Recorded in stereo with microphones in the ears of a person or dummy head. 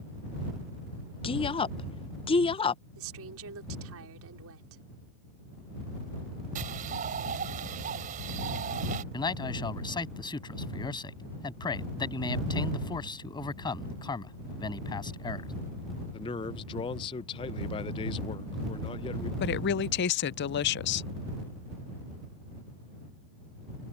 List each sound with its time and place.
1.2 s a woman speaking: 25° left (ahead or behind)
3.0 s a woman speaking: 80° right
6.5 s a bird: 40° right (ahead or behind)
9.1 s a man speaking: 25° left (ahead or behind)
16.1 s a man speaking: 25° left (ahead or behind)
19.4 s a woman speaking: 55° left (ahead or behind)